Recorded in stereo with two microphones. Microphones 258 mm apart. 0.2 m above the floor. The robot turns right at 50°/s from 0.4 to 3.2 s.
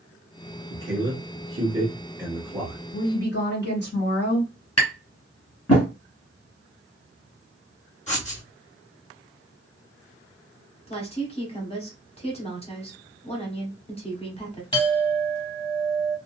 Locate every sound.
0.7 s a man speaking: 50° right (ahead or behind), 1.4 m; by 2.8 s 10° left (ahead or behind), 1.4 m
2.9 s a woman speaking: 45° left (ahead or behind), 1.8 m
4.8 s tapping: 70° left (ahead or behind), 2 m
8.1 s writing: 25° left (ahead or behind), 2 m
10.9 s a woman speaking: 25° left (ahead or behind), 1.3 m
14.7 s a clink: 20° left (ahead or behind), 1.7 m